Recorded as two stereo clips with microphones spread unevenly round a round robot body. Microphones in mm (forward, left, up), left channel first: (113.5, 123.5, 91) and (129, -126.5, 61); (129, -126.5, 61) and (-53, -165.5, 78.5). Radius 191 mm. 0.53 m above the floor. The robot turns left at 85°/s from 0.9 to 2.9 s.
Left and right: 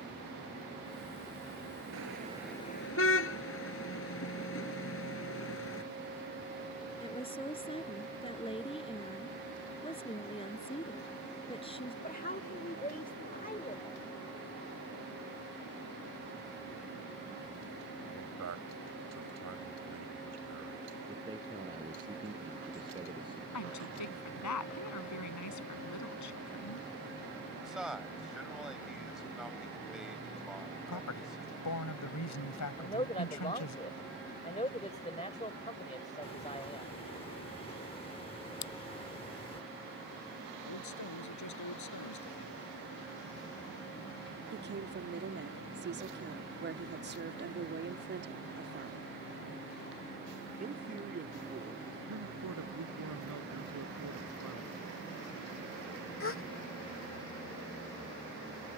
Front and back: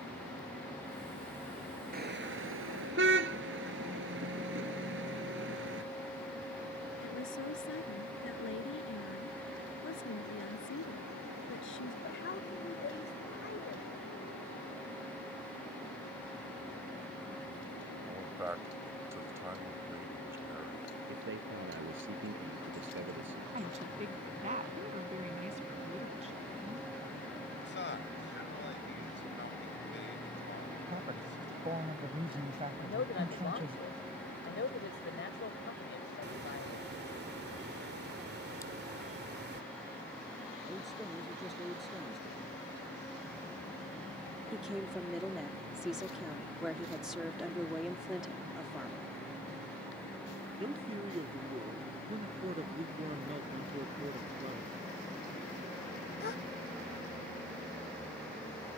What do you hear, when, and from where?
1.9 s a car horn: 130° right; by 5.8 s 145° left
7.0 s a woman speaking: 25° left
12.0 s a woman speaking: 35° left
18.1 s a man speaking: 90° right
21.1 s a man speaking: 165° right
23.5 s a woman speaking: 120° left
27.6 s a man speaking: straight ahead
30.9 s a man speaking: 120° left
32.8 s a man speaking: 30° left
36.2 s a hiss: 165° left
38.6 s scissors: 95° left
40.6 s a man speaking: 100° left
44.5 s a woman speaking: 75° right
50.5 s a man speaking: 115° right
52.1 s a man speaking: 115° right
56.2 s a gasp: 55° left